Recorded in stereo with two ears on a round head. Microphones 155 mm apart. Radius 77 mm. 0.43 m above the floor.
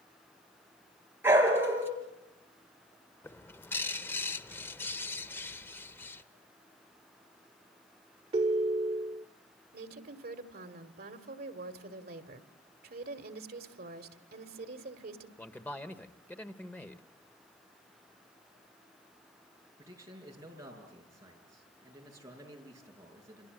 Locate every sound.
1.2 s a dog barking: 15° right (ahead or behind), 3.5 m
3.2 s a bird: 15° left (ahead or behind), 0.6 m
8.3 s a ringtone: 35° right (ahead or behind), 0.6 m
9.7 s a woman speaking: 60° right (ahead or behind), 1.6 m
15.4 s a man speaking: 10° left (ahead or behind), 1.3 m
19.8 s a man speaking: 20° right (ahead or behind), 6 m